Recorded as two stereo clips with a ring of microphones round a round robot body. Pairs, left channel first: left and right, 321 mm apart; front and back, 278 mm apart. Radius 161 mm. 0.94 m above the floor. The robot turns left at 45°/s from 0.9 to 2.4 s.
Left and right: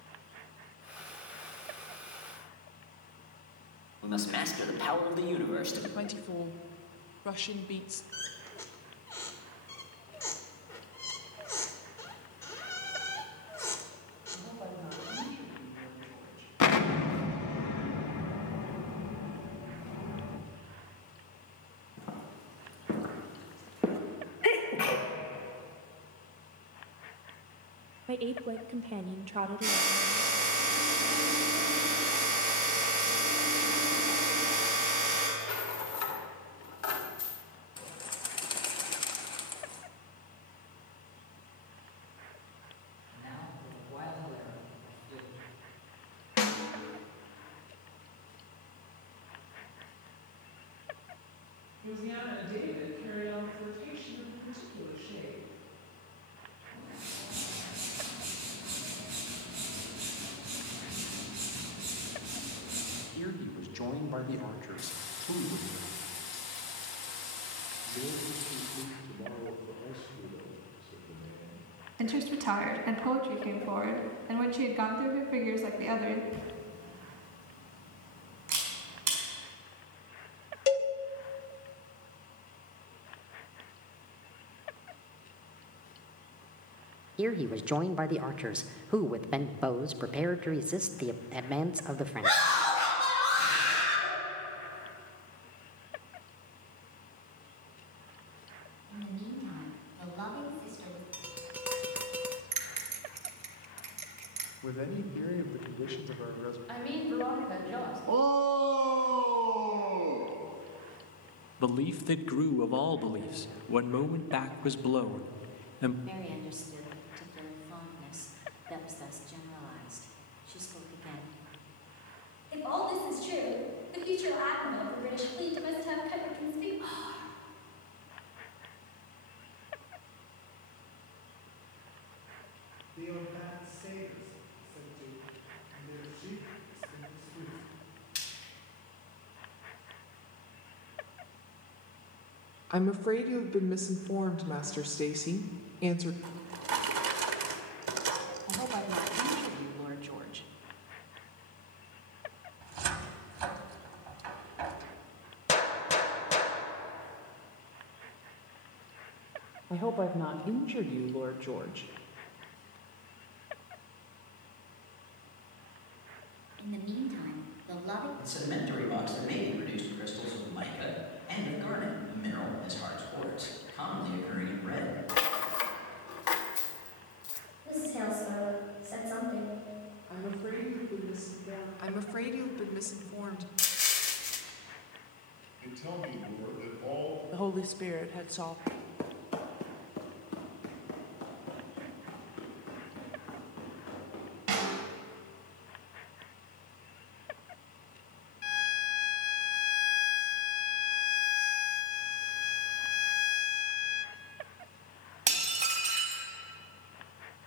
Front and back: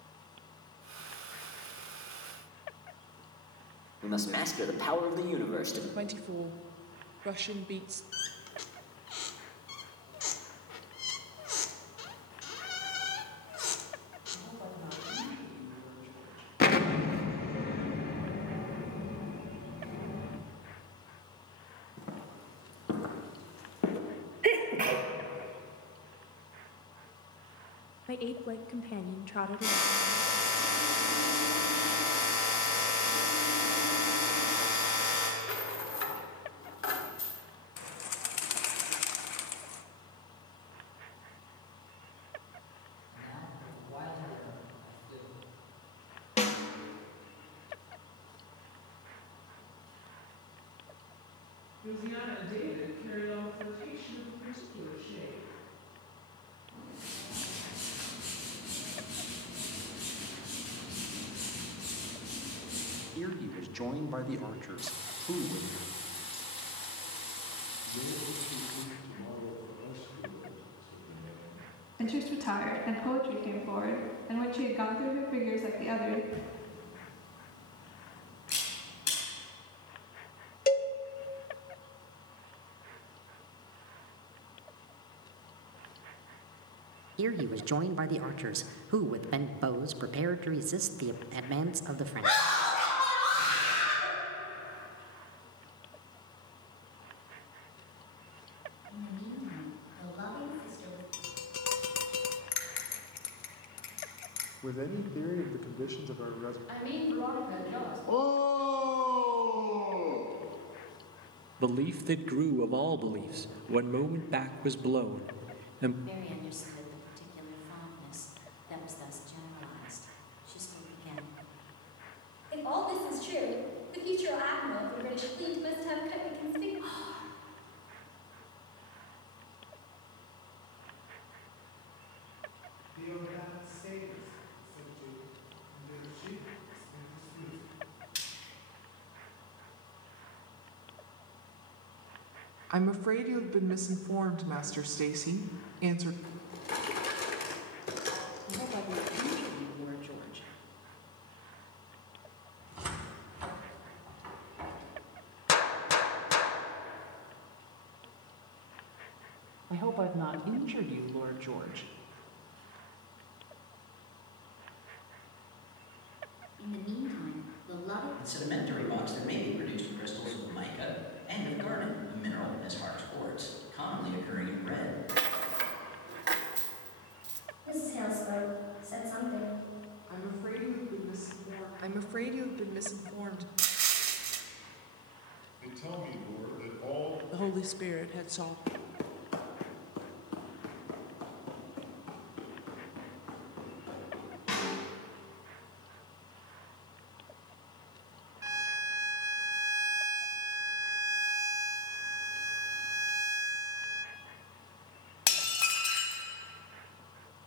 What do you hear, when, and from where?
4.0 s a man speaking: 80° left, 2.5 m
6.0 s a woman speaking: 130° left, 0.8 m
8.1 s a squeak: 10° left, 0.9 m
14.3 s a woman speaking: 10° right, 5 m
16.6 s an explosion: 55° left, 1.6 m
22.0 s footsteps: 50° left, 3.5 m; by 24.0 s 15° right, 1.7 m
24.4 s a sneeze: 120° left, 2 m
28.1 s a woman speaking: 35° right, 0.7 m
29.6 s a drill: 25° right, 5.5 m
35.4 s a rattle: 45° left, 1.8 m
37.8 s a bird: 15° left, 1.1 m
43.1 s a man speaking: 35° left, 6.5 m
46.4 s a snare drum: 65° left, 1.6 m
51.8 s a woman speaking: 60° right, 5 m
56.7 s a whoosh: 50° right, 7 m
63.1 s a man speaking: 90° left, 2 m
64.8 s frying: 70° left, 3 m
67.8 s a man speaking: 15° left, 2 m
72.0 s a woman speaking: 70° right, 2 m
76.3 s a camera shutter: 50° right, 5 m
80.7 s a cowbell: 60° left, 1.3 m
87.2 s a man speaking: 175° right, 0.7 m
92.2 s a scream: 20° left, 6.5 m
98.9 s a woman speaking: 50° right, 6 m
101.1 s tapping: 5° right, 0.8 m
102.5 s a bell: 20° right, 1.6 m
104.6 s a man speaking: 80° left, 1.5 m
106.7 s a woman speaking: straight ahead, 6 m
108.1 s a shout: 45° right, 1.2 m
111.6 s a man speaking: 125° left, 0.7 m
116.0 s a woman speaking: 5° right, 3 m
122.5 s a woman speaking: 50° left, 6.5 m
126.8 s whispering: 35° right, 6 m
132.9 s a man speaking: 10° right, 3.5 m
138.2 s frying: 40° left, 3 m
142.7 s a woman speaking: 165° left, 0.8 m
146.2 s a drawer: 65° right, 1.4 m
148.5 s a woman speaking: 65° right, 1.1 m
152.6 s a cupboard door: 95° right, 1.1 m
155.5 s a gunshot: 20° left, 1.3 m
159.7 s a woman speaking: 175° left, 0.8 m
166.6 s a woman speaking: 65° right, 3 m
168.2 s a man speaking: 50° left, 6.5 m
175.1 s a rattle: 125° left, 1.3 m
177.7 s a woman speaking: 5° right, 6.5 m
180.1 s a woman speaking: 15° left, 3 m
181.8 s a woman speaking: 130° left, 1.6 m
183.6 s an explosion: 155° left, 1.2 m
185.6 s a man speaking: 60° left, 6.5 m
187.3 s a woman speaking: 10° left, 0.9 m
188.7 s footsteps: 25° right, 0.9 m; by 194.2 s 35° left, 7 m
194.5 s a snare drum: 55° right, 2.5 m
198.4 s a violin: 100° left, 0.6 m
205.3 s dishes clattering: 20° right, 2 m